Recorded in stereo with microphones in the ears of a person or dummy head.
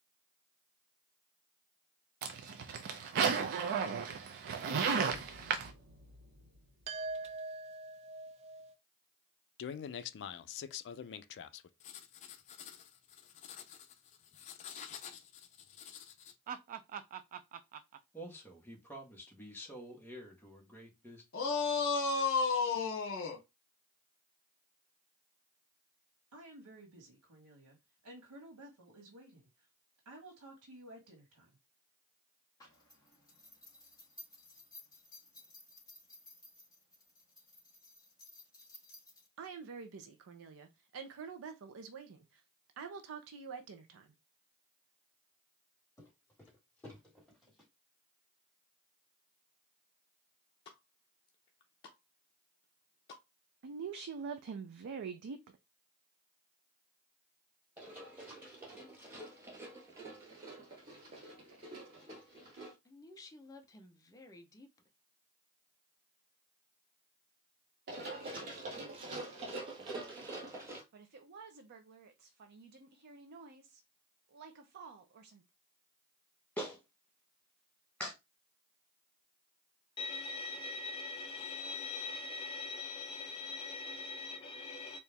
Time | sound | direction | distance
2.2 | a zipper | 45° right (ahead or behind) | 0.6 m
5.1 | an explosion | 70° right (ahead or behind) | 1.6 m
6.9 | a chime | 35° right (ahead or behind) | 0.6 m
9.6 | a man speaking | 65° left (ahead or behind) | 0.6 m
11.8 | writing | 40° left (ahead or behind) | 0.8 m
16.5 | laughter | 45° right (ahead or behind) | 0.6 m
18.1 | a man speaking | 10° left (ahead or behind) | 1.8 m
21.3 | a shout | 55° left (ahead or behind) | 1.6 m
26.3 | a woman speaking | 85° right | 1.9 m
32.6 | a zipper | 20° left (ahead or behind) | 2 m
39.4 | a woman speaking | 75° right (ahead or behind) | 1.0 m
46.0 | footsteps | 15° left (ahead or behind) | 3 m
50.6 | a pop | 25° left (ahead or behind) | 0.6 m
53.6 | a woman speaking | 55° right (ahead or behind) | 0.5 m
57.8 | running footsteps | 10° right (ahead or behind) | 2.5 m
62.9 | a woman speaking | 20° left (ahead or behind) | 1.0 m
67.9 | running footsteps | 45° right (ahead or behind) | 2 m
70.9 | a woman speaking | 55° right (ahead or behind) | 1.0 m
76.6 | a clap | 5° left (ahead or behind) | 1.2 m
80.0 | a violin | 30° left (ahead or behind) | 0.9 m